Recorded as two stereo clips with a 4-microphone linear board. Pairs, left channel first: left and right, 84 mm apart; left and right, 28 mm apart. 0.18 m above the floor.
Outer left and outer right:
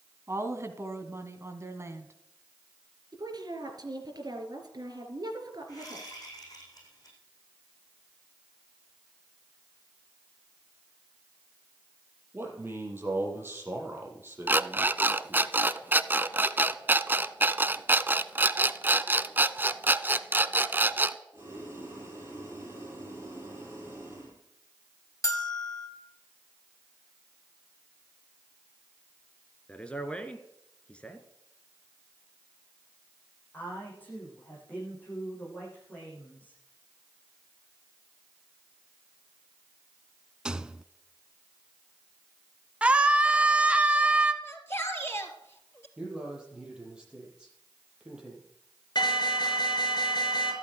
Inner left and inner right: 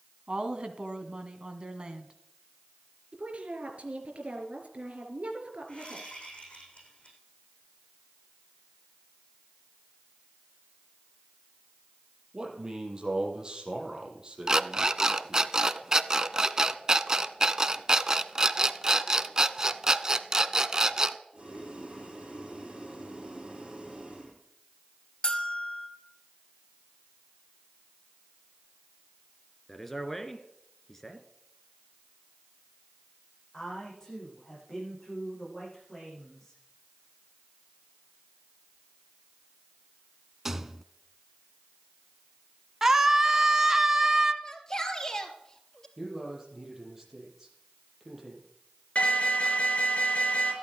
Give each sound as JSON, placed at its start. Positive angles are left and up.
{"t": 0.3, "sound": "a woman speaking", "side_deg": -30, "distance_m": 1.9}
{"t": 3.1, "sound": "a woman speaking", "side_deg": -50, "distance_m": 4.0}
{"t": 5.7, "sound": "a whoosh", "side_deg": 45, "distance_m": 7.5}
{"t": 12.3, "sound": "a man speaking", "side_deg": -25, "distance_m": 5.0}
{"t": 14.5, "sound": "an alarm clock", "side_deg": -25, "distance_m": 0.6}
{"t": 21.3, "sound": "boiling", "side_deg": -30, "distance_m": 6.0}
{"t": 25.2, "sound": "a bell", "side_deg": 35, "distance_m": 3.0}
{"t": 29.7, "sound": "a man speaking", "side_deg": 10, "distance_m": 2.0}
{"t": 33.5, "sound": "a man speaking", "side_deg": 20, "distance_m": 9.0}
{"t": 40.5, "sound": "a rattle", "side_deg": -10, "distance_m": 0.6}
{"t": 42.8, "sound": "a scream", "side_deg": -15, "distance_m": 1.1}
{"t": 44.4, "sound": "a shout", "side_deg": 30, "distance_m": 3.0}
{"t": 46.0, "sound": "a man speaking", "side_deg": -10, "distance_m": 6.0}
{"t": 49.0, "sound": "an alarm", "side_deg": 55, "distance_m": 4.5}